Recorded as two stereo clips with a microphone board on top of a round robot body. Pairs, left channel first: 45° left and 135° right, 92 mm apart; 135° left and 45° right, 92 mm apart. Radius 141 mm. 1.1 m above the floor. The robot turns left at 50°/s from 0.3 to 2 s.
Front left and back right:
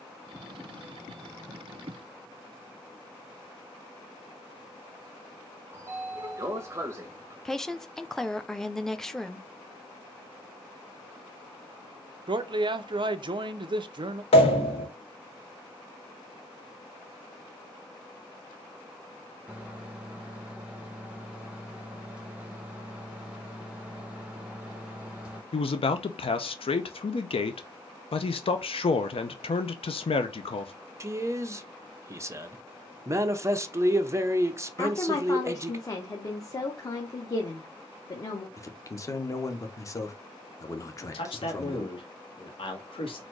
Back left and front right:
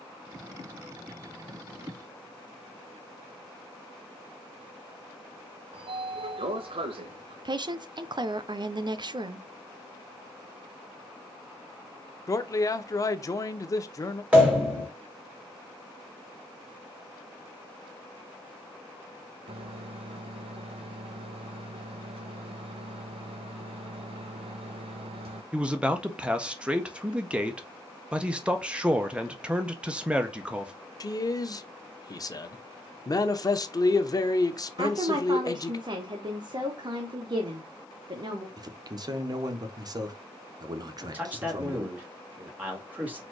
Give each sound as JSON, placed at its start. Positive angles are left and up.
{"t": 5.7, "sound": "a sliding door", "azimuth_deg": -70, "distance_m": 0.6}
{"t": 7.5, "sound": "a woman speaking", "azimuth_deg": -40, "distance_m": 0.7}
{"t": 12.3, "sound": "a man speaking", "azimuth_deg": -170, "distance_m": 0.5}
{"t": 14.3, "sound": "a pop", "azimuth_deg": 30, "distance_m": 1.7}
{"t": 19.5, "sound": "a microwave", "azimuth_deg": -55, "distance_m": 0.5}
{"t": 25.5, "sound": "a man speaking", "azimuth_deg": 35, "distance_m": 0.6}
{"t": 31.0, "sound": "a man speaking", "azimuth_deg": 170, "distance_m": 0.9}
{"t": 34.8, "sound": "a woman speaking", "azimuth_deg": -5, "distance_m": 1.0}
{"t": 38.6, "sound": "a man speaking", "azimuth_deg": -5, "distance_m": 1.0}
{"t": 41.0, "sound": "a man speaking", "azimuth_deg": 30, "distance_m": 1.7}